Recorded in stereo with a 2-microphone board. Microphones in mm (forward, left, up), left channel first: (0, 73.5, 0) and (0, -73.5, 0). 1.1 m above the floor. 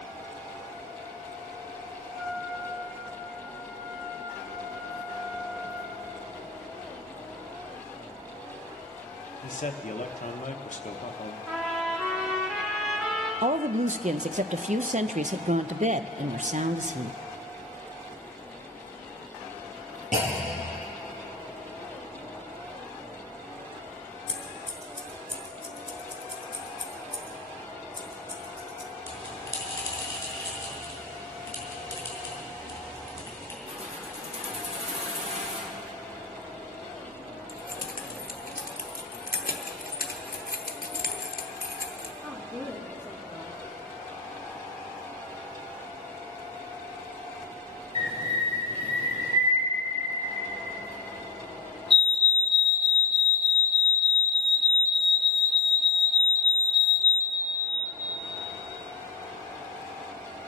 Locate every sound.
2.1 s a trumpet: 70° right (ahead or behind), 3 m
9.4 s a man speaking: 55° left (ahead or behind), 0.9 m
11.5 s a trumpet: 5° right (ahead or behind), 2.5 m
13.4 s a woman speaking: 55° right (ahead or behind), 0.5 m
20.1 s a clunk: 55° right (ahead or behind), 4.5 m
24.3 s scissors: 45° left (ahead or behind), 1.3 m
29.1 s a bell: 15° left (ahead or behind), 3 m
33.7 s keys jangling: 45° right (ahead or behind), 1.8 m
37.5 s keys jangling: 85° left, 0.9 m
42.2 s a woman speaking: 5° right (ahead or behind), 2 m
48.0 s a bird: 40° right (ahead or behind), 2 m
51.9 s a fire alarm: centre (ahead or behind), 1.9 m